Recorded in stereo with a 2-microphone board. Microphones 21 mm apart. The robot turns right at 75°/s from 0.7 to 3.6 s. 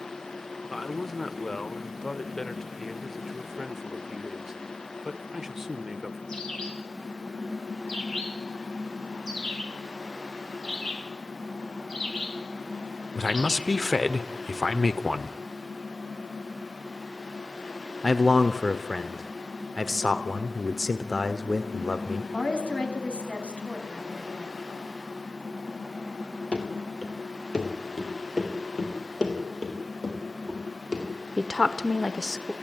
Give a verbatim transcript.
I was not well, and thought it better to pay a visit to a friend for a few days, but I shall soon make up for it. But I must be fed if I make one. I've longed for a friend. I've sought one who would sympathize with and love me. Arius directed his steps toward her. You talk to me like a school.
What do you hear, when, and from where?
0.7 s a man speaking: straight ahead, 1.1 m; by 6.2 s 145° right, 1.1 m
6.3 s a bird: 30° left (ahead or behind), 3.5 m
13.2 s a man speaking: 15° left (ahead or behind), 0.8 m
18.0 s a man speaking: 20° left (ahead or behind), 0.9 m
22.3 s a woman speaking: 60° left (ahead or behind), 3.5 m
26.5 s running footsteps: 50° left (ahead or behind), 3.5 m; by 31.1 s 5° right (ahead or behind), 6 m
31.4 s a woman speaking: 25° right (ahead or behind), 0.8 m